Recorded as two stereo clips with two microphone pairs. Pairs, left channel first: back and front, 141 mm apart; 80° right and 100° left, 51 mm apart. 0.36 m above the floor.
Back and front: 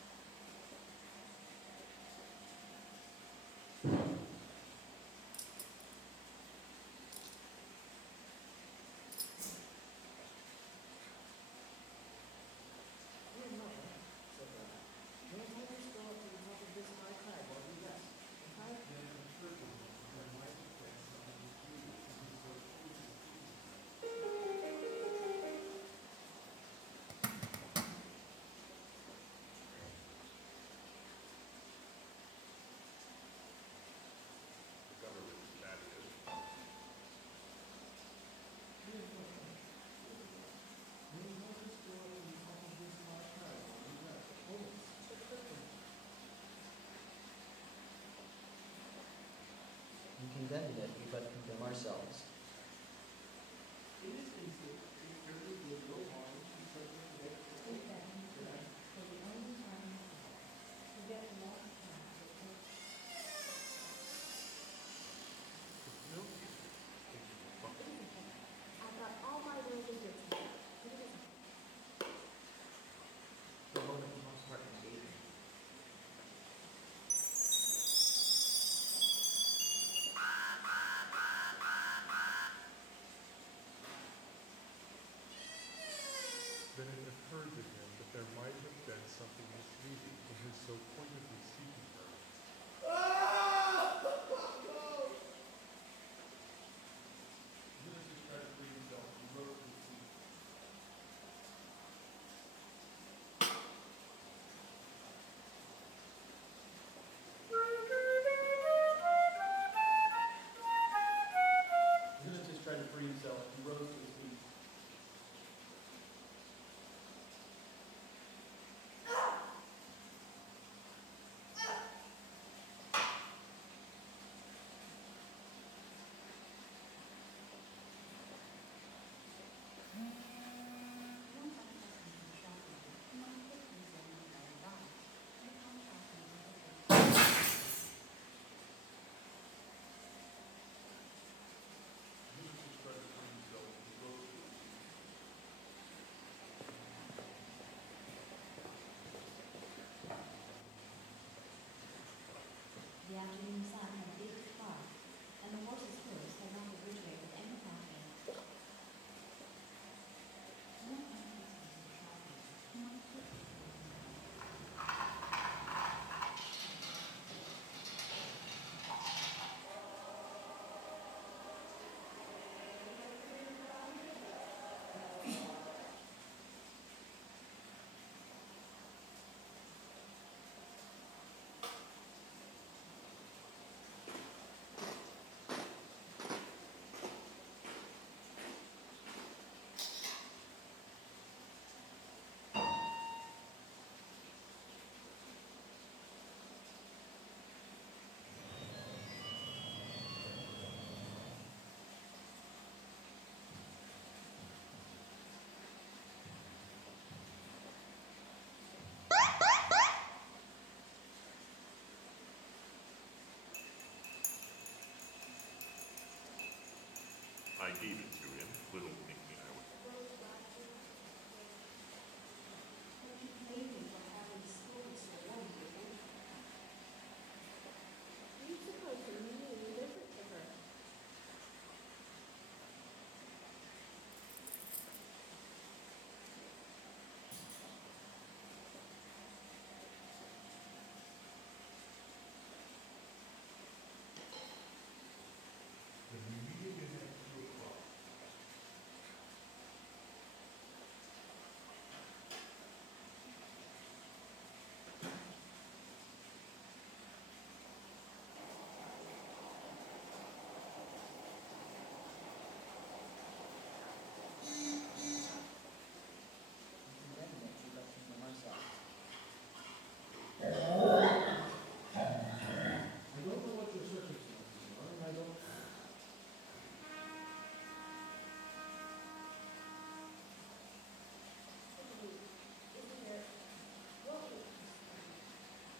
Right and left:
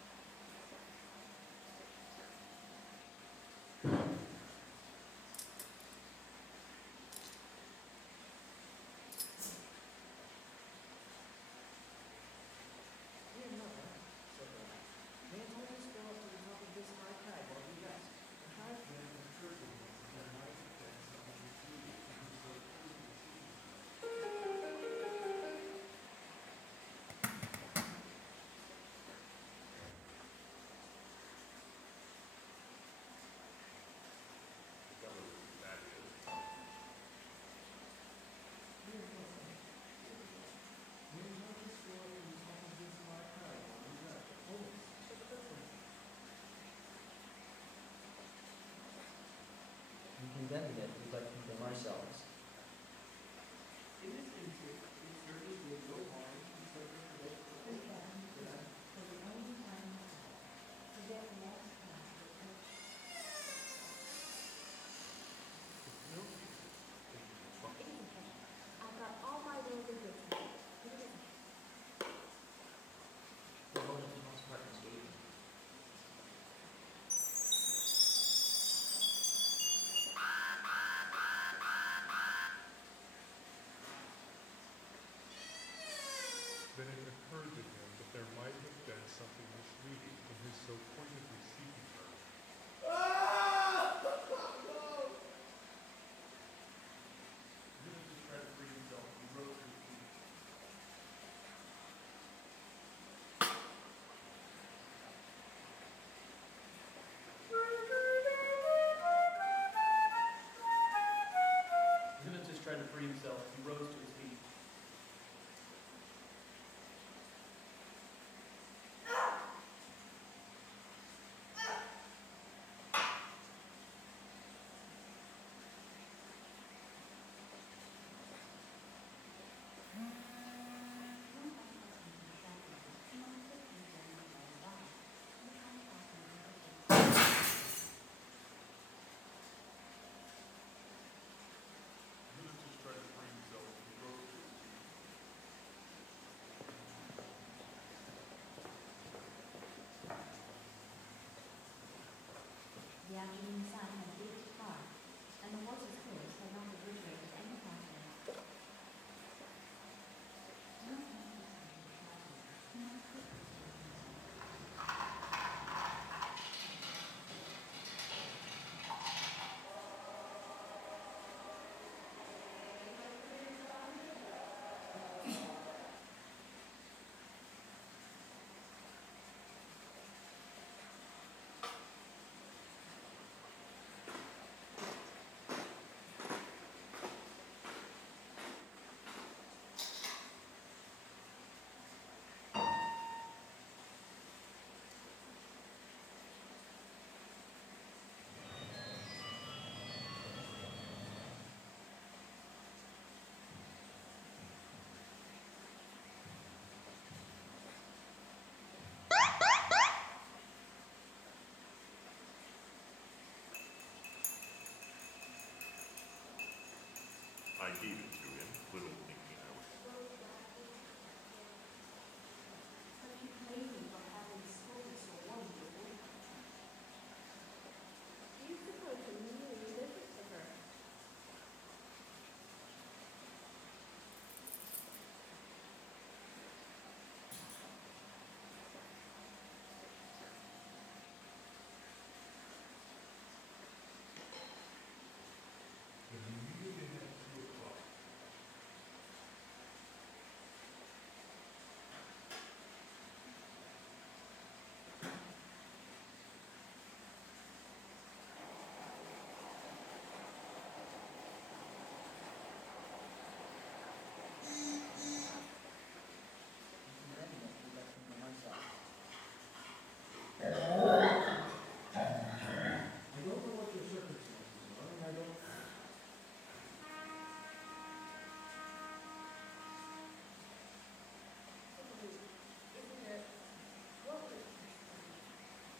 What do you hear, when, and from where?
3.8 s a thud: 5° left, 1.3 m
5.3 s keys jangling: 10° left, 0.7 m
9.4 s a whoosh: 60° right, 4.5 m
13.3 s a man speaking: 175° left, 1.3 m
18.9 s a man speaking: 25° right, 4 m
24.0 s a piano: 5° left, 1.0 m
27.1 s a zipper: 55° left, 0.5 m
29.7 s breathing: 85° right, 3 m
34.9 s a man speaking: 75° right, 1.0 m
36.3 s a piano: 70° left, 1.3 m
38.8 s a man speaking: 50° right, 3 m
44.3 s a woman speaking: 55° right, 1.1 m
50.2 s a man speaking: 80° left, 1.3 m
54.0 s a man speaking: 65° left, 2.5 m
57.6 s a woman speaking: 100° left, 1.6 m
62.6 s a squeak: 65° left, 1.7 m
65.8 s a man speaking: 70° left, 1.1 m
67.8 s a woman speaking: 150° left, 0.9 m
70.3 s chopping: 120° left, 1.1 m
73.7 s a man speaking: 45° right, 1.3 m
77.1 s a chime: 15° right, 2.0 m
80.2 s an alarm: 55° left, 0.8 m
83.8 s a gunshot: 80° right, 4.5 m
85.3 s a squeak: 15° left, 1.8 m
86.7 s a man speaking: 40° left, 0.9 m
92.8 s crying: 70° right, 4 m
97.8 s a man speaking: 40° left, 2 m
103.4 s a snare drum: 155° left, 0.7 m
107.5 s a flute: 80° right, 0.8 m
112.2 s a man speaking: 175° right, 1.5 m
119.0 s a shout: 135° right, 1.8 m
122.9 s a gunshot: 110° right, 1.8 m
129.8 s a phone buzzing: 150° left, 0.6 m
131.3 s a woman speaking: 100° right, 1.7 m
136.9 s breaking glass: 50° right, 3.5 m
142.3 s a man speaking: 165° right, 1.2 m
146.6 s footsteps: 80° left, 1.1 m; by 152.9 s 25° left, 4.5 m
153.0 s a woman speaking: 40° right, 2.0 m
158.2 s a splash: 170° right, 0.6 m
160.8 s a woman speaking: 95° left, 3 m
163.2 s a rattle: 105° left, 1.3 m
166.4 s dripping: 120° left, 2 m
169.6 s singing: 65° right, 4 m
174.9 s a sneeze: 35° left, 3.5 m
181.6 s a snare drum: 10° right, 1.3 m
184.1 s footsteps: 135° left, 1.7 m; by 189.3 s 10° left, 3 m
189.8 s tape being pulled: straight ahead, 4 m
192.5 s a piano: 5° left, 4.5 m
198.2 s a phone ringing: 10° left, 0.8 m
203.5 s footsteps: 35° left, 5 m; by 209.8 s 125° left, 3 m
209.1 s an alarm: 30° right, 0.5 m
213.5 s cutlery clinking: 65° left, 1.3 m
217.6 s a man speaking: 80° right, 0.9 m
219.7 s a woman speaking: 115° right, 1.7 m
223.0 s a woman speaking: 15° right, 2.5 m
228.4 s a woman speaking: 45° left, 0.9 m
234.1 s a dropped coin: 160° left, 0.6 m
237.3 s a clunk: 10° left, 3.5 m
244.2 s a dropped coin: 120° right, 1.6 m
246.1 s a man speaking: 120° left, 3.5 m
251.9 s a microwave: 50° left, 4 m
258.3 s boiling: 25° left, 5 m
264.4 s a phone buzzing: 60° right, 2 m
266.9 s a man speaking: 125° left, 1.4 m
268.5 s chewing: 30° left, 4 m
273.1 s a man speaking: 55° right, 2.5 m
275.4 s a gasp: 50° right, 4.5 m
276.8 s a trumpet: 30° right, 4.5 m
281.8 s a woman speaking: 175° left, 1.6 m